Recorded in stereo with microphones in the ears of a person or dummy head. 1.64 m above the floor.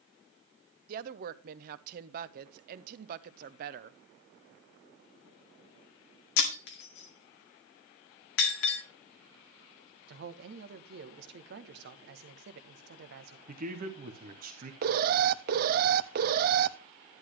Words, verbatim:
The other workmen have tin buckets, and tin buckets are better. To hold any other view is to regard yourself as an exhibit instead of as a... He gave it with an extreme...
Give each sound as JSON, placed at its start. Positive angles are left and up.
{"t": 0.9, "sound": "a woman speaking", "side_deg": -55, "distance_m": 0.8}
{"t": 6.4, "sound": "breaking glass", "side_deg": 65, "distance_m": 2.0}
{"t": 10.1, "sound": "a man speaking", "side_deg": -55, "distance_m": 1.1}
{"t": 13.5, "sound": "a man speaking", "side_deg": -45, "distance_m": 1.2}
{"t": 14.8, "sound": "an alarm", "side_deg": -60, "distance_m": 0.7}